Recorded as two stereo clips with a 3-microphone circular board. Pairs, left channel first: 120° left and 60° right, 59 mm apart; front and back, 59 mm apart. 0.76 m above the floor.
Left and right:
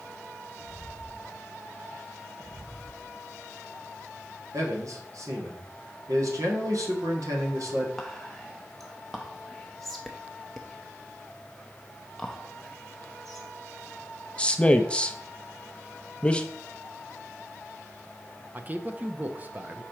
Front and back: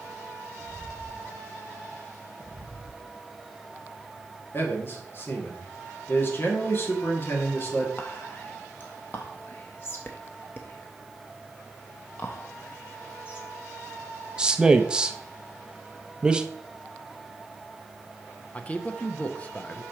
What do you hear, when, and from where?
0.6 s footsteps: 85° right, 2 m; by 3.1 s 35° right, 3 m
4.5 s a man speaking: 50° right, 1.9 m
8.0 s whispering: 35° left, 0.6 m
14.4 s a man speaking: 140° left, 0.6 m
18.5 s a man speaking: 40° right, 0.6 m